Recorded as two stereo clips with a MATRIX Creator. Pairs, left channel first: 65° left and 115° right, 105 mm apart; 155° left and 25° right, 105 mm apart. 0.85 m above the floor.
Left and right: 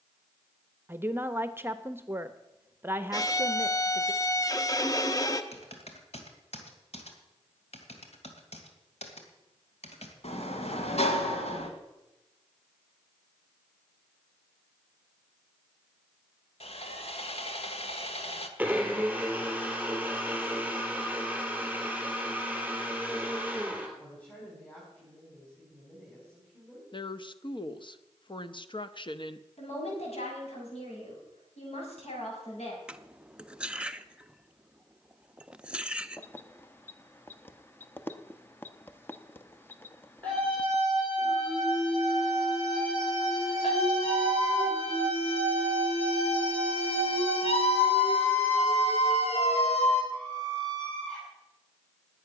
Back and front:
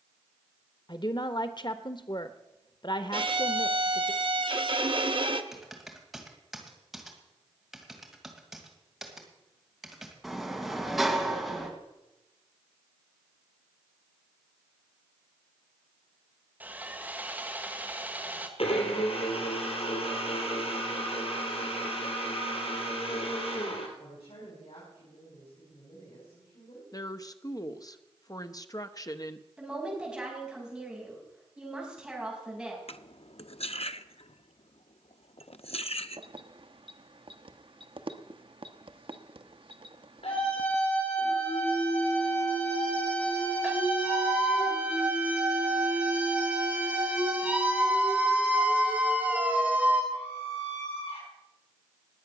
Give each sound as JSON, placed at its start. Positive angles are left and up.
{"t": 0.9, "sound": "a woman speaking", "azimuth_deg": -175, "distance_m": 0.8}
{"t": 3.1, "sound": "a violin", "azimuth_deg": 10, "distance_m": 0.8}
{"t": 5.5, "sound": "typing on a keyboard", "azimuth_deg": 65, "distance_m": 2.0}
{"t": 10.2, "sound": "a sliding door", "azimuth_deg": 65, "distance_m": 2.5}
{"t": 16.6, "sound": "sawing", "azimuth_deg": 50, "distance_m": 1.6}
{"t": 18.6, "sound": "a blender", "azimuth_deg": 170, "distance_m": 3.5}
{"t": 24.0, "sound": "a woman speaking", "azimuth_deg": 140, "distance_m": 5.5}
{"t": 26.9, "sound": "a woman speaking", "azimuth_deg": 105, "distance_m": 0.8}
{"t": 29.6, "sound": "a woman speaking", "azimuth_deg": 60, "distance_m": 6.0}
{"t": 32.9, "sound": "cutlery clinking", "azimuth_deg": 170, "distance_m": 0.6}
{"t": 36.2, "sound": "keys jangling", "azimuth_deg": 0, "distance_m": 0.8}
{"t": 40.2, "sound": "a scream", "azimuth_deg": 145, "distance_m": 3.5}
{"t": 43.6, "sound": "a scream", "azimuth_deg": 50, "distance_m": 4.0}
{"t": 50.1, "sound": "a squeak", "azimuth_deg": 145, "distance_m": 5.5}